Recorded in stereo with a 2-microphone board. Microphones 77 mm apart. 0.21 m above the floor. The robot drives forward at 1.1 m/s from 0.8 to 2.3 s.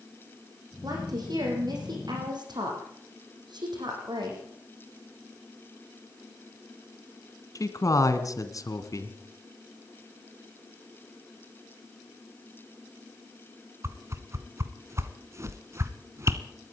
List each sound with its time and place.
0.8 s a woman speaking: 60° right (ahead or behind), 9 m; by 4.4 s 70° right (ahead or behind), 8 m
7.5 s a man speaking: 45° left (ahead or behind), 2 m
13.8 s a whoosh: 40° right (ahead or behind), 1.4 m